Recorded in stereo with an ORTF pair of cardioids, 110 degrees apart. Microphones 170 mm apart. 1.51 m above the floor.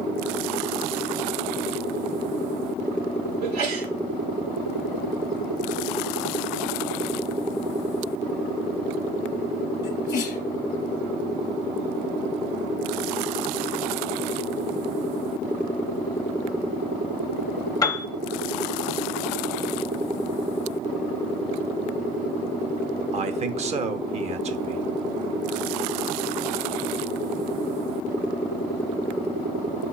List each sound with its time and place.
3.4 s a sneeze: 70° right, 1.6 m
9.8 s a sneeze: 55° left, 0.8 m
17.8 s a piano: 20° left, 0.7 m
23.1 s a man speaking: 40° right, 0.6 m